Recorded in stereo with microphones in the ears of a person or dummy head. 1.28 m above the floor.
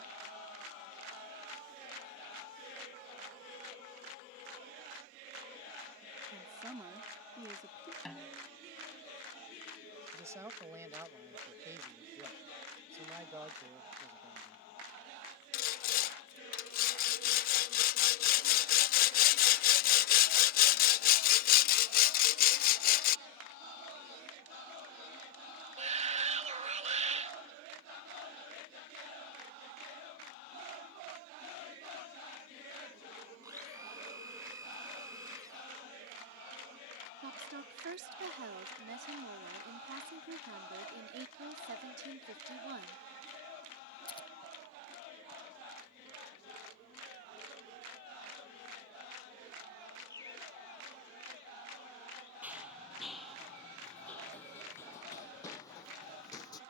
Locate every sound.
6.3 s a woman speaking: 15° right (ahead or behind)
8.1 s a snare drum: 5° left (ahead or behind)
10.1 s a man speaking: 15° right (ahead or behind)
15.5 s sawing: 50° left (ahead or behind)
25.8 s a shout: 30° right (ahead or behind)
33.4 s a blender: 15° right (ahead or behind)
37.2 s a woman speaking: 65° right (ahead or behind)
44.1 s scissors: 30° left (ahead or behind)
50.1 s a bird: 20° left (ahead or behind)
52.4 s running footsteps: 10° right (ahead or behind); by 56.6 s 25° left (ahead or behind)